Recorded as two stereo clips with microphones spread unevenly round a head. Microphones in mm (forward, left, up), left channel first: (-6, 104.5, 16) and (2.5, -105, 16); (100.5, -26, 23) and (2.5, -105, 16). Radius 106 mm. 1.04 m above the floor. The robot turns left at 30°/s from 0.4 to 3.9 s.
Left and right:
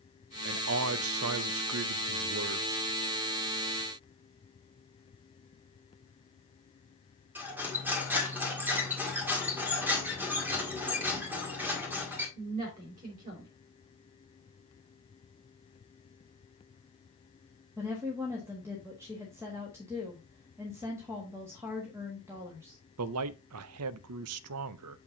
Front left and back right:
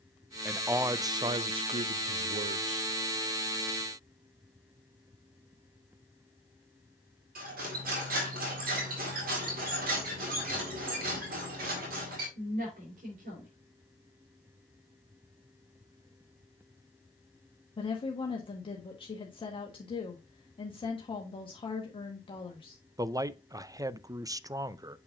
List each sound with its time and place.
0.5 s a man speaking: 60° right, 0.5 m; by 2.9 s 135° right, 0.5 m
7.3 s cutlery clinking: 170° right, 1.8 m
12.3 s a woman speaking: 145° right, 3.5 m
17.8 s a woman speaking: 10° right, 1.4 m
23.0 s a man speaking: 75° right, 0.5 m